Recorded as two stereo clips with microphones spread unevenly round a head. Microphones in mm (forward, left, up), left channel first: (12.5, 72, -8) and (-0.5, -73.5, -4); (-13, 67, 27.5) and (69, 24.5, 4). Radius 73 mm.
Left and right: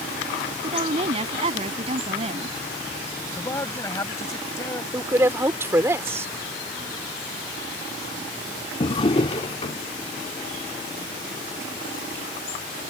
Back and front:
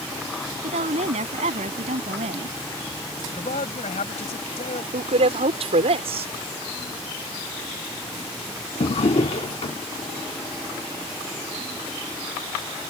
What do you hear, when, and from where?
0.6 s a woman speaking: 40° right; by 2.6 s 45° right
3.4 s a man speaking: 155° left
4.9 s a woman speaking: 20° right
8.8 s a drawer: 140° left